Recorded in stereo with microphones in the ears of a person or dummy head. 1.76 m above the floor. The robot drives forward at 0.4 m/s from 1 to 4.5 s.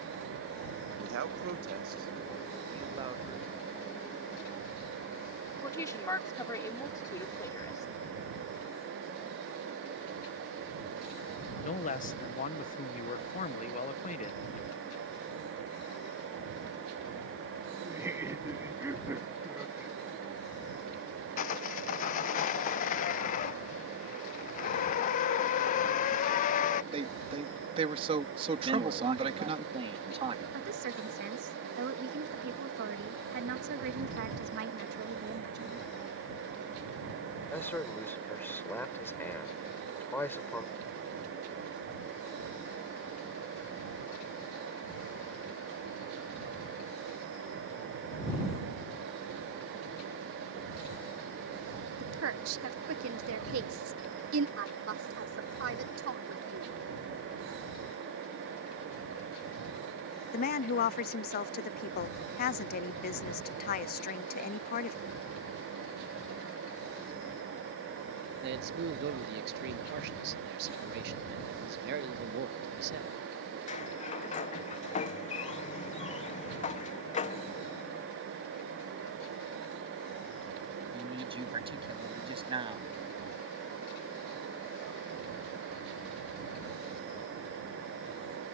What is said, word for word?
Without protest and loud version. Quotation marks cover a multitude of plagiarists. No less than one with whom you were formerly well acquainted. They they they were so so troublesome that I could not talk. Of this circumstance, though it weakened the papal authority, had not so great an effect as might naturally be imagined. Messer Lucifer slapped his hand twice upon The perch have quickened their pace, and I must have some private talk with you. The man who offers himself to the people hasn't any business to tie a string to any part of him. They had smoothed over the extreme harshness of their separation, and there was very little more to be said. We need you particularly just now.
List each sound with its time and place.
1.0 s a man speaking: 80° right; by 3.5 s 30° right (ahead or behind)
5.6 s a woman speaking: 10° left (ahead or behind)
11.6 s a man speaking: 30° left (ahead or behind)
17.8 s laughter: 20° right (ahead or behind)
21.4 s sawing: 40° left (ahead or behind)
26.9 s a man speaking: 25° right (ahead or behind)
28.6 s a man speaking: 35° right (ahead or behind)
30.5 s a woman speaking: 65° right (ahead or behind)
37.5 s a man speaking: 5° left (ahead or behind)
52.0 s a woman speaking: 75° right (ahead or behind)
54.6 s a woman speaking: 80° right
60.3 s a woman speaking: 40° left (ahead or behind)
68.4 s a man speaking: 55° right (ahead or behind)
73.7 s a sliding door: 30° left (ahead or behind)
80.9 s a man speaking: 35° right (ahead or behind)